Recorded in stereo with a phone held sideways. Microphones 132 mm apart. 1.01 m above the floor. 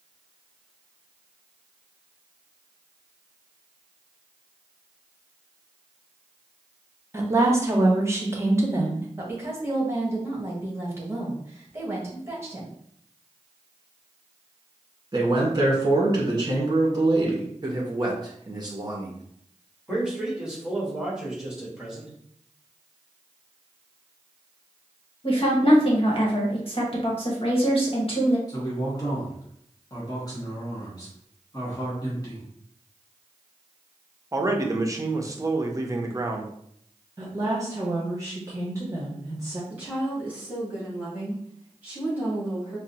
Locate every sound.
7.1 s a woman speaking: 20° right (ahead or behind), 0.8 m
9.2 s a woman speaking: 20° right (ahead or behind), 1.3 m
15.1 s a man speaking: 30° right (ahead or behind), 1.4 m
17.6 s a man speaking: 35° right (ahead or behind), 0.5 m
19.9 s a man speaking: 5° right (ahead or behind), 1.4 m
25.2 s a woman speaking: 45° left (ahead or behind), 1.2 m
28.5 s a man speaking: 30° left (ahead or behind), 1.7 m
34.3 s a man speaking: 25° right (ahead or behind), 0.6 m
37.2 s a woman speaking: 25° right (ahead or behind), 0.9 m
39.7 s a woman speaking: 10° right (ahead or behind), 1.9 m